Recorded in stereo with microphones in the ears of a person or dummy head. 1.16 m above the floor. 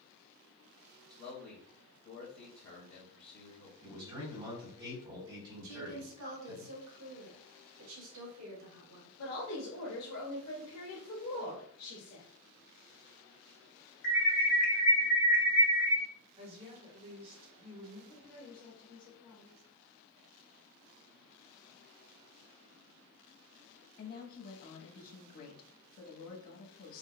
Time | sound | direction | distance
1.1 | a man speaking | 50° left (ahead or behind) | 1.6 m
3.8 | a man speaking | 20° right (ahead or behind) | 1.5 m
5.6 | a woman speaking | 75° right (ahead or behind) | 1.3 m
9.2 | a woman speaking | 75° left (ahead or behind) | 1.4 m
14.0 | an alarm | 65° left (ahead or behind) | 2 m
16.4 | a woman speaking | 30° right (ahead or behind) | 1.5 m
18.1 | a woman speaking | 70° left (ahead or behind) | 2.0 m
24.0 | a woman speaking | 50° left (ahead or behind) | 1.0 m